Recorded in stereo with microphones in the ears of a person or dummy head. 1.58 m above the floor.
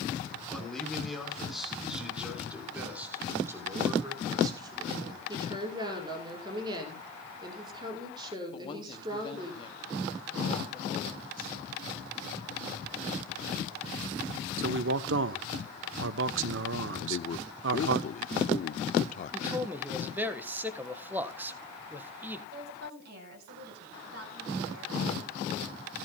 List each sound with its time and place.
0.5 s a man speaking: 10° left (ahead or behind), 4.5 m; by 5.2 s 25° right (ahead or behind), 4 m
5.3 s a woman speaking: 25° right (ahead or behind), 5 m
8.5 s a woman speaking: 35° left (ahead or behind), 2.5 m
14.6 s a man speaking: 75° right (ahead or behind), 0.8 m
17.0 s a man speaking: 50° left (ahead or behind), 0.5 m
19.3 s a man speaking: 10° right (ahead or behind), 1.2 m
22.5 s a woman speaking: 65° right (ahead or behind), 5.5 m